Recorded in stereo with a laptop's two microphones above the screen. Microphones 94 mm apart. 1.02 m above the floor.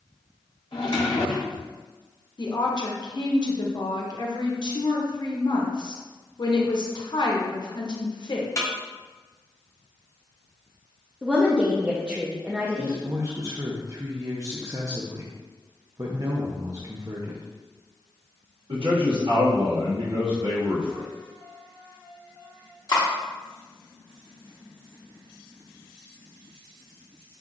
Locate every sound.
0.7 s a drawer: 60° left (ahead or behind), 1.4 m
2.4 s a woman speaking: 50° left (ahead or behind), 0.7 m
8.6 s a snare drum: 35° left (ahead or behind), 0.8 m
11.2 s a woman speaking: 10° right (ahead or behind), 0.6 m
12.8 s a man speaking: 40° right (ahead or behind), 0.5 m
18.7 s a man speaking: 65° right (ahead or behind), 1.7 m
22.9 s cutlery clinking: 45° left (ahead or behind), 1.1 m